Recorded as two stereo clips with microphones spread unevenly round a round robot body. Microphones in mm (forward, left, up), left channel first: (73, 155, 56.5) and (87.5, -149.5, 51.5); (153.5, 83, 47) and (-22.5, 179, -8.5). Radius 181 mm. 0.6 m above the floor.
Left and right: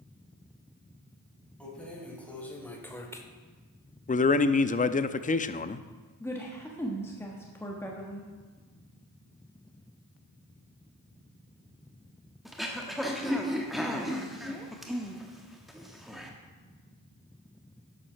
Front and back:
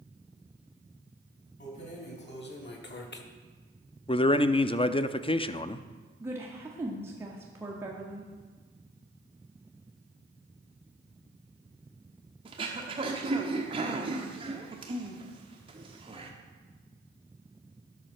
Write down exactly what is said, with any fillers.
Opening and closing my car key. Were there any means of identification on him? Good heavens, gasped poor Beverly.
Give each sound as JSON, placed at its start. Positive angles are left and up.
{"t": 1.6, "sound": "keys jangling", "azimuth_deg": 5, "distance_m": 3.0}
{"t": 4.1, "sound": "a man speaking", "azimuth_deg": 45, "distance_m": 0.6}
{"t": 6.2, "sound": "a woman speaking", "azimuth_deg": 170, "distance_m": 1.2}
{"t": 12.4, "sound": "throat clearing", "azimuth_deg": -175, "distance_m": 0.9}